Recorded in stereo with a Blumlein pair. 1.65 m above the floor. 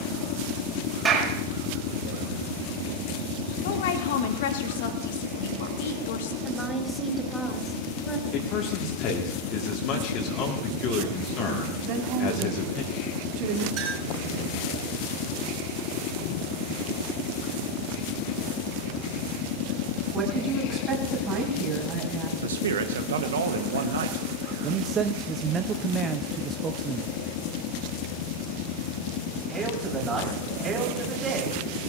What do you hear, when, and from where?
1.1 s a clap: 20° right, 7 m
3.6 s a woman speaking: 55° left, 2.0 m
6.4 s a woman speaking: 5° left, 4 m
8.3 s a man speaking: 35° left, 2.5 m
11.8 s a woman speaking: 40° right, 2 m
13.8 s a clink: 35° right, 9 m
20.1 s a woman speaking: 30° right, 6 m
22.4 s a man speaking: 65° right, 1.3 m
24.6 s a man speaking: 25° right, 0.9 m
29.5 s a man speaking: 20° right, 5 m